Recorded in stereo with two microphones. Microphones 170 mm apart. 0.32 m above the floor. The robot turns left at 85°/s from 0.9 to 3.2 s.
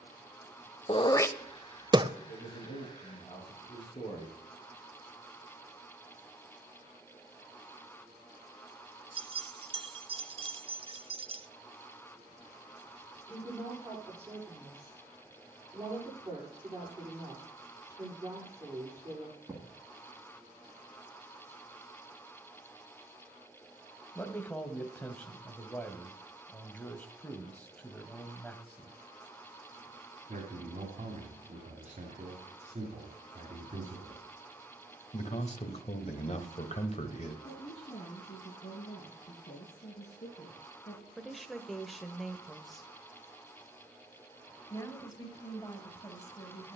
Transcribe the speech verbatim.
You cannot help observing this. None of it works without giving up. Things actually feel. Let me call the attention of the writer on jurisprudence to their own maxim. There can be no harmony without a central, simple, guiding principle. The cost of clothing enough for comfort is. At British Legation, Naples. Now as we come by the place where we have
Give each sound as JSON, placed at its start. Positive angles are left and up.
{"t": 0.9, "sound": "throat clearing", "side_deg": 35, "distance_m": 0.6}
{"t": 2.3, "sound": "a man speaking", "azimuth_deg": 110, "distance_m": 4.5}
{"t": 9.2, "sound": "keys jangling", "side_deg": -30, "distance_m": 0.6}
{"t": 13.3, "sound": "a woman speaking", "side_deg": -15, "distance_m": 9.5}
{"t": 19.5, "sound": "a thud", "side_deg": -20, "distance_m": 9.5}
{"t": 24.1, "sound": "a man speaking", "side_deg": 10, "distance_m": 1.4}
{"t": 30.3, "sound": "a man speaking", "side_deg": -50, "distance_m": 2.5}
{"t": 35.1, "sound": "a man speaking", "side_deg": 40, "distance_m": 1.3}
{"t": 37.4, "sound": "a woman speaking", "side_deg": 45, "distance_m": 4.5}
{"t": 41.2, "sound": "a woman speaking", "side_deg": 0, "distance_m": 0.9}
{"t": 44.7, "sound": "a woman speaking", "side_deg": 20, "distance_m": 2.5}